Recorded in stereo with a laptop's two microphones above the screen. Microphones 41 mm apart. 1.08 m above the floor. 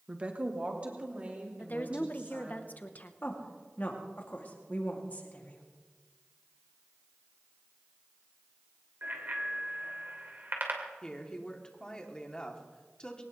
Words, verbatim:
Rebecca walked up the lane But and there is went to the nobody side. hereabouts to attack. Oh, no, of course, we won't, said Ariel. Here he worked quietly enough till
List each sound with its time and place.
0.1 s a woman speaking: 25° right (ahead or behind), 1.1 m; by 2.6 s 30° right (ahead or behind), 5 m
1.6 s a woman speaking: 45° left (ahead or behind), 1.0 m
3.2 s a woman speaking: 45° left (ahead or behind), 2.5 m
9.0 s a bicycle bell: 50° right (ahead or behind), 2.5 m
11.0 s a woman speaking: 20° left (ahead or behind), 3 m